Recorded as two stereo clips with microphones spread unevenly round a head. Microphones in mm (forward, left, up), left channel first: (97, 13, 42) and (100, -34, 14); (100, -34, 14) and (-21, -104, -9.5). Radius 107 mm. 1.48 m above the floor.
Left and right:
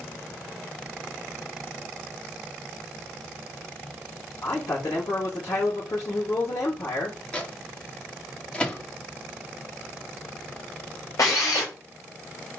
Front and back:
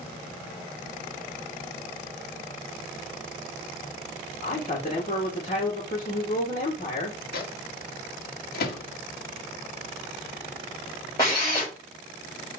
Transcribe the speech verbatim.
I thought that emperor was the title of a person who rules an empire.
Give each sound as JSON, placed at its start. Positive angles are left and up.
{"t": 4.4, "sound": "a man speaking", "azimuth_deg": 95, "distance_m": 3.0}
{"t": 7.3, "sound": "a microwave", "azimuth_deg": 35, "distance_m": 1.9}
{"t": 11.2, "sound": "a drill", "azimuth_deg": 105, "distance_m": 4.0}